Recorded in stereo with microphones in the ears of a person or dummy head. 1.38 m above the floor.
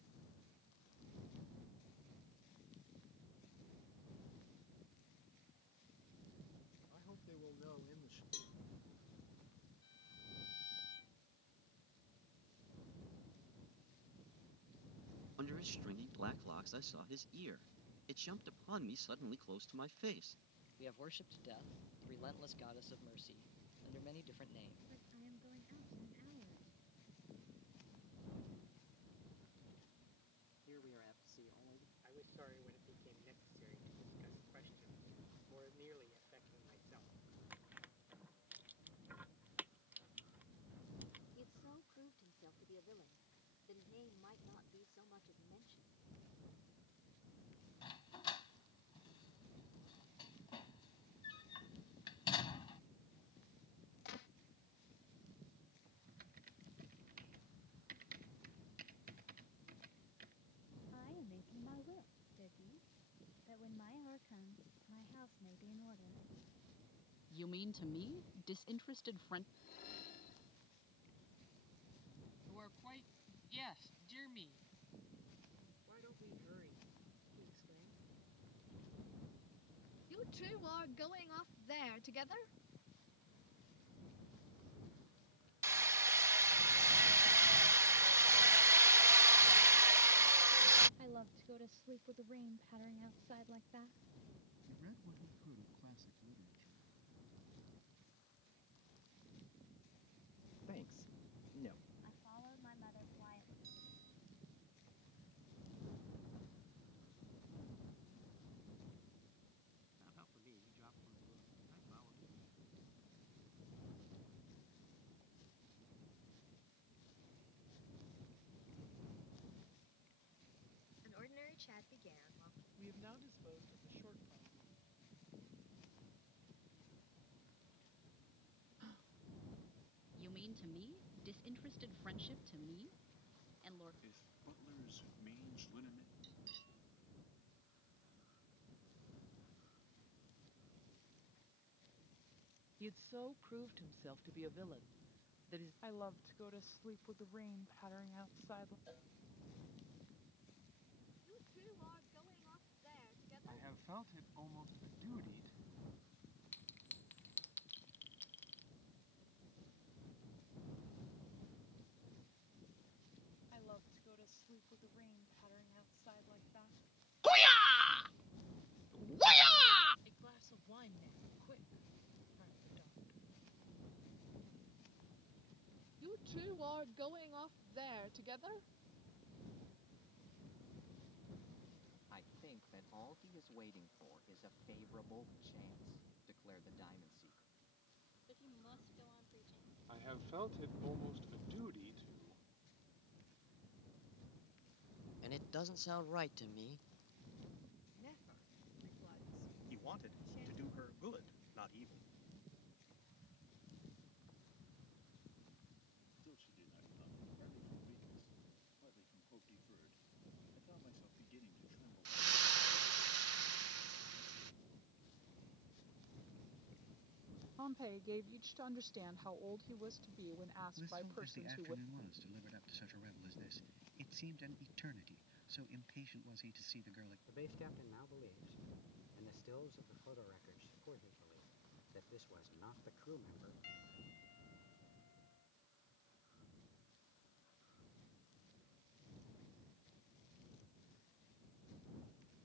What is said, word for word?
I hope they will know in the school. Under his stringy black locks I saw his ear. It jumped upon me suddenly close to my face. We have worshipped death, the relentless goddess of mercy, under many different names. But I am going out in an hour. Here we are apt to see old. I was sorry when it became necessary to discuss questions more nearly affecting myself. If Saul proved himself to be a villain, then his name might not be so much as mentioned. I am making my will, Dickie, that when my hour comes, my house may be in order. You mean to me, disinterested friend? You are quite... Yes, dear me. Why don't we hurry? He exclaimed. You two are going off there together? I love to go to sleep with the rain pattering outside like that. He read what he could of classic literature. Thanks. No. I followed my mother quietly. Not help for me. He dropped from the roof. I followed him. An ordinary chat began. We have now disposed of the short problem. You mean to me? Disinterested friendship to me? And Lord... If Butler's mange liniment... He had so proved himself to be a villain that his... I loved to go to sleep with the rain pattering outside. You two are going off there together? I have felt it almost a duty to... I love to go to sleep with the rain pattering outside like that. Hoo-yah! Hoo-yah! A glass of wine now, quick, cried the doctor. You two are going off there together? I think that all he is waiting for is a favorable chance, declared the Diamond Seeker. But he must go on preaching. I have felt it almost a duty to... And it doesn't sound right to me. Never, replied the Seeker. He wanted to do her good, not evil. Still she did not come, partly from weakness, partly from hope deferred. I found myself beginning to tremble. Pompey gave each to understand how old he was to be when asked by persons who would... The afternoon was delivered up to such a revel as this. It seemed an eternity, so impatient was he to see the girl... The base captain now believes, and the stills of the photo records support his belief, that this was not the crew member.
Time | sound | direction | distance
6.9 | a man speaking | 80° left | ?
8.3 | a cowbell | 50° left (ahead or behind) | ?
9.8 | a violin | 20° left (ahead or behind) | ?
15.4 | a man speaking | 85° right | ?
20.8 | a man speaking | 40° left (ahead or behind) | ?
24.9 | a woman speaking | 45° right (ahead or behind) | ?
30.7 | a man speaking | 75° left (ahead or behind) | ?
32.0 | a man speaking | 20° right (ahead or behind) | ?
37.5 | crushing | 15° right (ahead or behind) | ?
41.4 | a woman speaking | 85° left | ?
47.8 | a dog barking | 25° left (ahead or behind) | ?
54.0 | a gunshot | 60° left (ahead or behind) | ?
56.1 | typing on a keyboard | 40° right (ahead or behind) | ?
60.9 | a woman speaking | 45° left (ahead or behind) | ?
67.3 | a woman speaking | 25° left (ahead or behind) | ?
69.5 | a whoosh | 45° left (ahead or behind) | ?
72.5 | a woman speaking | 5° right (ahead or behind) | ?
75.9 | a woman speaking | 60° right (ahead or behind) | ?
80.1 | a woman speaking | 55° left (ahead or behind) | ?
85.6 | hammering | 20° right (ahead or behind) | ?
91.0 | a woman speaking | 45° right (ahead or behind) | ?
94.7 | a man speaking | 75° right (ahead or behind) | ?
100.7 | a man speaking | 45° left (ahead or behind) | ?
102.0 | a woman speaking | 50° left (ahead or behind) | ?
103.6 | a bell | 50° right (ahead or behind) | ?
110.0 | a man speaking | 15° right (ahead or behind) | ?
121.0 | a woman speaking | 60° left (ahead or behind) | ?
122.8 | a woman speaking | 20° right (ahead or behind) | ?
128.8 | a gasp | 85° right | ?
130.1 | a woman speaking | 10° right (ahead or behind) | ?
134.0 | a man speaking | 70° left (ahead or behind) | ?
136.2 | cutlery clinking | 65° right (ahead or behind) | ?
142.8 | a woman speaking | 15° right (ahead or behind) | ?
145.8 | a woman speaking | 15° left (ahead or behind) | ?
148.9 | a cowbell | 10° right (ahead or behind) | ?
151.2 | a woman speaking | 10° left (ahead or behind) | ?
153.5 | a man speaking | 20° right (ahead or behind) | ?
156.5 | a clink | 15° left (ahead or behind) | ?
163.5 | a woman speaking | 45° left (ahead or behind) | ?
167.2 | a shout | 5° right (ahead or behind) | ?
170.1 | a woman speaking | 60° left (ahead or behind) | ?
176.0 | a woman speaking | 20° right (ahead or behind) | ?
182.1 | a man speaking | 15° left (ahead or behind) | ?
188.3 | a woman speaking | 35° left (ahead or behind) | ?
189.9 | a man speaking | 25° right (ahead or behind) | ?
195.2 | a man speaking | 85° left | ?
197.9 | a woman speaking | 60° left (ahead or behind) | ?
199.7 | a man speaking | 60° left (ahead or behind) | ?
206.2 | a man speaking | 45° left (ahead or behind) | ?
212.1 | a splash | 75° right (ahead or behind) | ?
217.6 | a woman speaking | 10° right (ahead or behind) | ?
220.8 | a man speaking | 55° right (ahead or behind) | ?
227.3 | a man speaking | 90° left | ?
233.6 | a piano | 75° left (ahead or behind) | ?